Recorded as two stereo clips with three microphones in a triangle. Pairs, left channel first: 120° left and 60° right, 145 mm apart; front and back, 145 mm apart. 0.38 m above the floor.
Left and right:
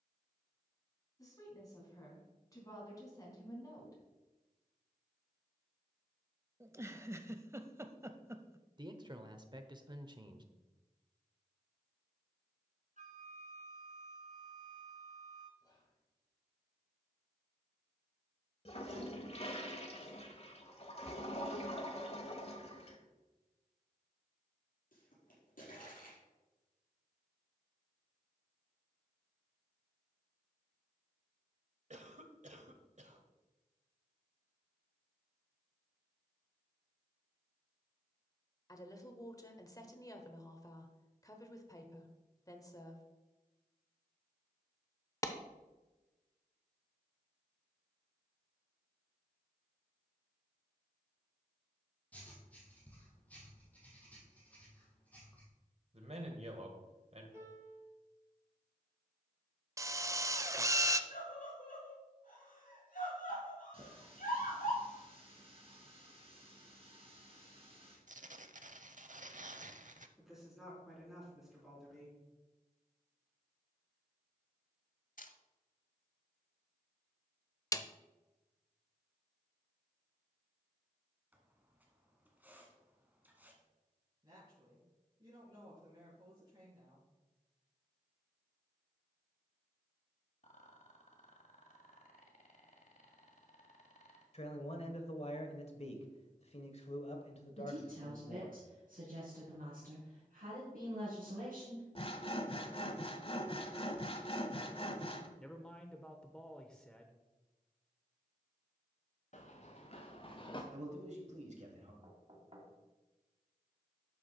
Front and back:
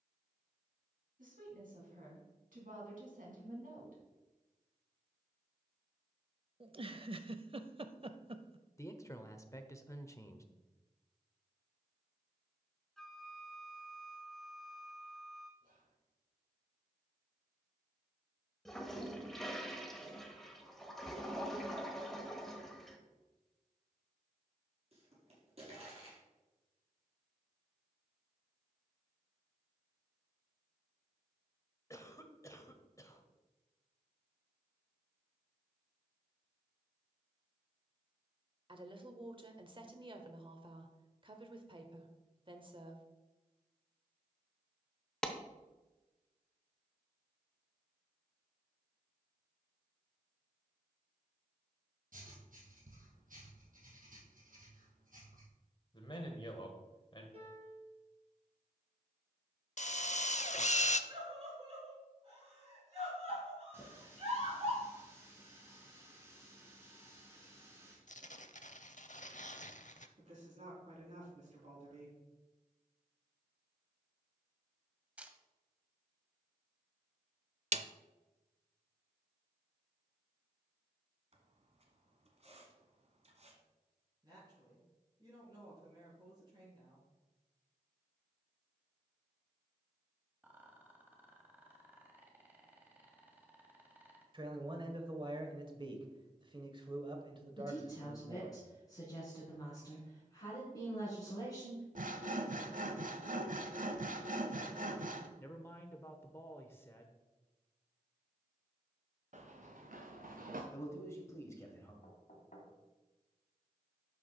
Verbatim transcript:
The sweetness of her to bother to send him a note. The external aspect is unchanged. Add a little water and set in the oven a half hour, covered with paper. Then serve. The man in yellow and This is not quite enough, Mister Balderby. Naturally. You don't know if the mare pulls a train now. Trailing one end of the wire in its beak, the phoenix flew up into the darkness once more. The details of it, suggested the master. Had it been legislation... Never mind about the ball, he said. I will do as you please, Captain Hook.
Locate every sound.
1.2 s a woman speaking: 175° right, 4 m
6.6 s a giggle: 130° right, 0.6 m
8.8 s a man speaking: 50° right, 0.9 m
13.0 s a flute: 90° right, 1.2 m
15.6 s whispering: straight behind, 4 m
18.6 s a toilet flushing: 85° left, 1.2 m
24.9 s a pop: 135° left, 4.5 m
31.9 s a cough: 65° right, 1.3 m
38.7 s a woman speaking: 165° left, 1.2 m
45.2 s a clap: 80° left, 0.8 m
52.1 s writing: 160° right, 3 m
55.9 s a man speaking: 45° right, 1.8 m
57.3 s a piano: 130° right, 3 m
59.8 s a drill: 5° left, 0.5 m
61.1 s a scream: 135° left, 4.5 m
63.7 s a running tap: 110° right, 3 m
68.1 s tearing paper: 30° right, 0.7 m
70.2 s a woman speaking: 150° right, 5 m
75.2 s a camera shutter: 100° left, 0.8 m
77.7 s a snare drum: straight behind, 0.5 m
81.3 s a squeak: 140° right, 1.5 m
84.2 s a woman speaking: 120° right, 4.5 m
90.4 s a rattle: 105° left, 1.8 m
94.3 s a man speaking: 135° left, 1.5 m
97.6 s a woman speaking: 65° right, 4 m
102.0 s sawing: 165° left, 0.9 m
105.4 s a man speaking: 40° left, 0.9 m
109.3 s running footsteps: 150° left, 1.8 m; by 110.6 s 175° left, 1.7 m
110.7 s a man speaking: 65° right, 2.5 m
112.0 s knocking: 20° right, 2 m